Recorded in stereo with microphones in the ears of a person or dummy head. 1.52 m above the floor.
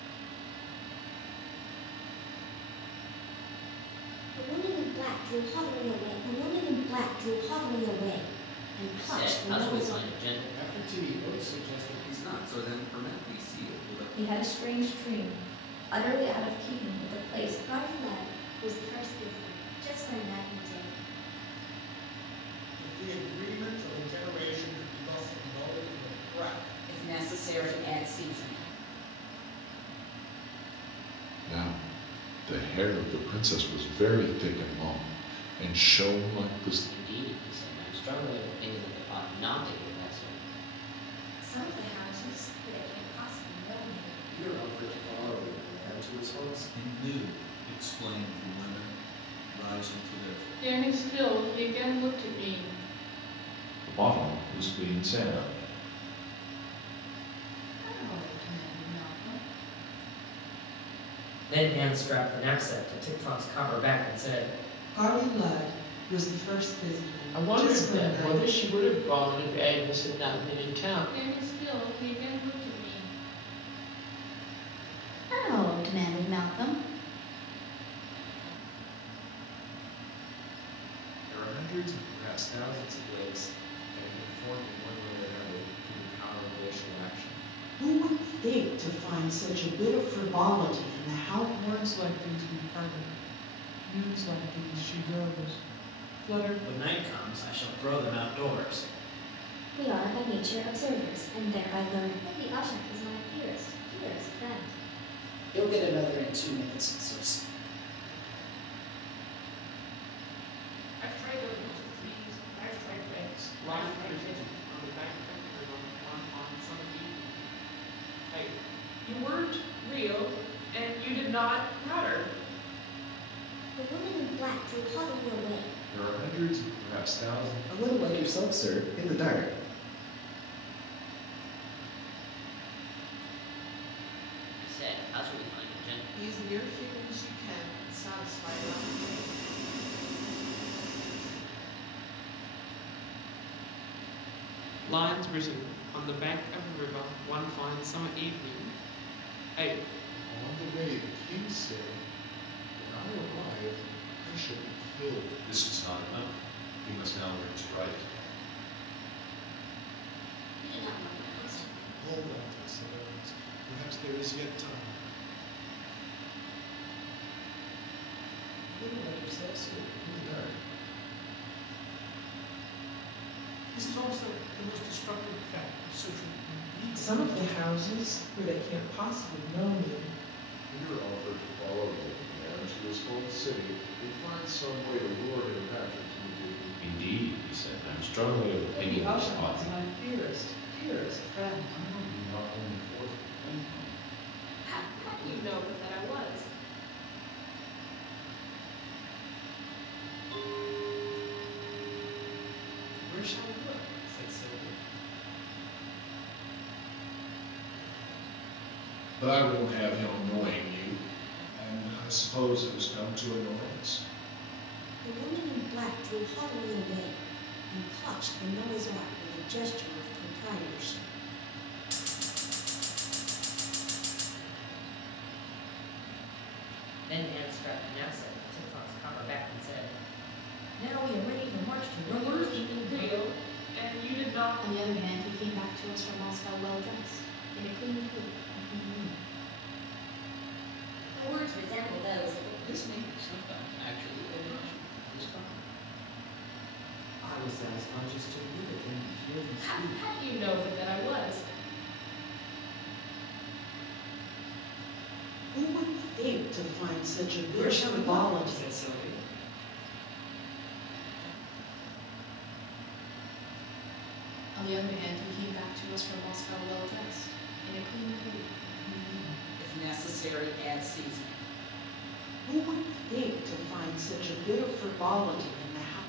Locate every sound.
4.3 s a woman speaking: 45° left (ahead or behind), 1.7 m; by 6.1 s 15° left (ahead or behind), 1.1 m
6.2 s a woman speaking: 5° right (ahead or behind), 1.6 m
9.0 s a man speaking: 55° left (ahead or behind), 0.7 m
10.5 s a man speaking: 25° right (ahead or behind), 0.5 m
12.1 s a man speaking: 15° left (ahead or behind), 0.5 m
14.2 s a woman speaking: 15° right (ahead or behind), 0.8 m
17.7 s a woman speaking: 65° right (ahead or behind), 0.8 m
22.8 s a man speaking: 15° right (ahead or behind), 1.0 m
26.9 s a woman speaking: 10° left (ahead or behind), 1.2 m
31.5 s a man speaking: 35° right (ahead or behind), 0.6 m
36.9 s a man speaking: 30° left (ahead or behind), 1.1 m
41.4 s a woman speaking: 55° left (ahead or behind), 1.5 m
44.3 s a man speaking: 10° right (ahead or behind), 1.0 m
46.7 s a man speaking: 75° left (ahead or behind), 1.0 m
50.6 s a woman speaking: 10° left (ahead or behind), 1.3 m
53.9 s a man speaking: centre (ahead or behind), 0.5 m
57.8 s a woman speaking: 50° left (ahead or behind), 1.8 m
61.5 s a man speaking: 30° left (ahead or behind), 0.9 m
65.0 s a woman speaking: 50° left (ahead or behind), 1.7 m
67.3 s a woman speaking: 15° left (ahead or behind), 0.9 m
71.1 s a woman speaking: 25° right (ahead or behind), 0.9 m
75.3 s a woman speaking: 15° left (ahead or behind), 0.6 m
81.3 s a man speaking: 70° left (ahead or behind), 0.7 m
87.8 s a woman speaking: 10° left (ahead or behind), 0.7 m
91.5 s a woman speaking: 60° left (ahead or behind), 0.5 m
96.7 s a man speaking: 15° left (ahead or behind), 0.8 m
99.8 s a woman speaking: 45° right (ahead or behind), 1.0 m
102.2 s a woman speaking: 15° left (ahead or behind), 0.6 m
105.5 s a man speaking: 30° left (ahead or behind), 0.9 m
111.0 s a man speaking: 10° right (ahead or behind), 0.9 m
113.6 s a woman speaking: 10° right (ahead or behind), 0.5 m
119.0 s a woman speaking: 15° left (ahead or behind), 1.2 m
123.8 s a woman speaking: 20° left (ahead or behind), 0.7 m
125.9 s a man speaking: 25° right (ahead or behind), 0.5 m
127.7 s a man speaking: 15° left (ahead or behind), 0.6 m
134.6 s a man speaking: 50° right (ahead or behind), 0.5 m
136.1 s a woman speaking: 10° right (ahead or behind), 0.6 m
138.4 s boiling: 50° right (ahead or behind), 0.8 m
144.8 s a woman speaking: 50° left (ahead or behind), 0.5 m
150.1 s a man speaking: 70° right (ahead or behind), 0.9 m
155.5 s a man speaking: 35° right (ahead or behind), 0.8 m
160.6 s a woman speaking: 35° left (ahead or behind), 1.3 m
162.0 s a man speaking: 60° right (ahead or behind), 0.5 m
168.7 s a man speaking: 55° left (ahead or behind), 1.7 m
173.7 s a man speaking: 65° left (ahead or behind), 0.6 m
176.9 s a woman speaking: 5° left (ahead or behind), 0.6 m
180.7 s a man speaking: 35° left (ahead or behind), 1.2 m
186.8 s a man speaking: 50° left (ahead or behind), 0.6 m
188.7 s a woman speaking: 10° right (ahead or behind), 1.1 m
191.7 s a man speaking: 45° left (ahead or behind), 1.5 m
194.6 s a woman speaking: 5° left (ahead or behind), 1.0 m
200.3 s a clink: 40° left (ahead or behind), 1.2 m
203.1 s a man speaking: 30° left (ahead or behind), 1.0 m
209.2 s a man speaking: 35° left (ahead or behind), 0.7 m
215.0 s a woman speaking: 65° right (ahead or behind), 0.7 m
221.9 s scissors: 35° right (ahead or behind), 0.9 m
227.1 s a man speaking: 30° left (ahead or behind), 0.5 m
232.1 s a woman speaking: 80° left, 1.0 m
234.6 s a woman speaking: 15° right (ahead or behind), 0.7 m
241.2 s a woman speaking: 30° right (ahead or behind), 0.8 m
242.6 s a man speaking: 35° left (ahead or behind), 1.3 m
247.2 s a woman speaking: 75° left (ahead or behind), 0.5 m
249.6 s a woman speaking: 70° left (ahead or behind), 1.2 m
255.5 s a woman speaking: 20° left (ahead or behind), 1.1 m
257.6 s a man speaking: 45° left (ahead or behind), 1.3 m
264.6 s a woman speaking: 65° left (ahead or behind), 1.3 m
269.6 s a woman speaking: 55° left (ahead or behind), 1.6 m
272.5 s a woman speaking: 5° left (ahead or behind), 0.7 m